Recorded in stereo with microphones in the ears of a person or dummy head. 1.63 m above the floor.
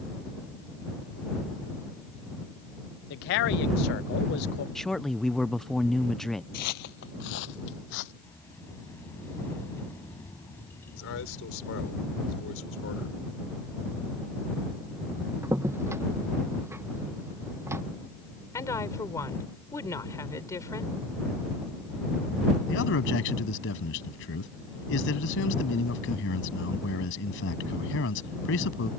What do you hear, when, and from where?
3.1 s a man speaking: 55° left (ahead or behind)
4.8 s a man speaking: centre (ahead or behind)
6.5 s footsteps: 55° left (ahead or behind); by 8.1 s 65° left (ahead or behind)
8.2 s a sliding door: 15° left (ahead or behind)
10.9 s a man speaking: 70° left (ahead or behind)
15.4 s a crack: 10° right (ahead or behind)
18.5 s a woman speaking: 20° left (ahead or behind)
22.7 s a man speaking: 70° left (ahead or behind)